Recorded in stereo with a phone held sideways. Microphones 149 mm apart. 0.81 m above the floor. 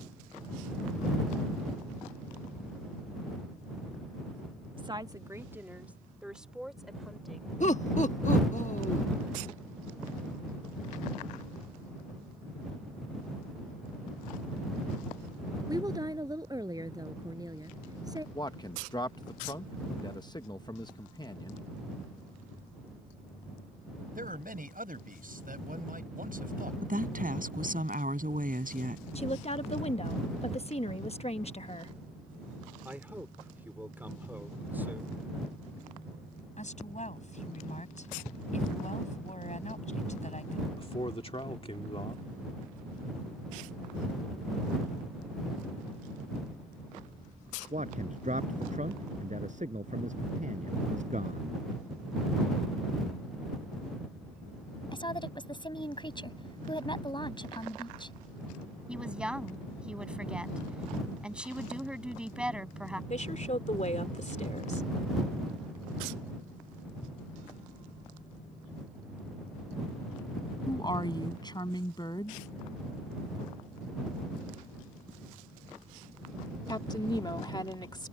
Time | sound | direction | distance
4.8 | a woman speaking | 35° right (ahead or behind) | ?
7.6 | laughter | 55° left (ahead or behind) | ?
15.7 | a woman speaking | 25° right (ahead or behind) | ?
18.4 | a man speaking | 25° left (ahead or behind) | ?
24.1 | a man speaking | 70° right (ahead or behind) | ?
26.8 | a woman speaking | 70° right (ahead or behind) | ?
29.1 | a woman speaking | 45° left (ahead or behind) | ?
32.9 | a man speaking | 10° right (ahead or behind) | ?
36.6 | a woman speaking | 55° left (ahead or behind) | ?
40.8 | a man speaking | 40° left (ahead or behind) | ?
47.7 | a man speaking | 55° right (ahead or behind) | ?
54.9 | a woman speaking | 30° left (ahead or behind) | ?
58.9 | a woman speaking | 5° right (ahead or behind) | ?
63.1 | a woman speaking | 55° left (ahead or behind) | ?
70.7 | a woman speaking | 30° left (ahead or behind) | ?
76.7 | a woman speaking | 30° left (ahead or behind) | ?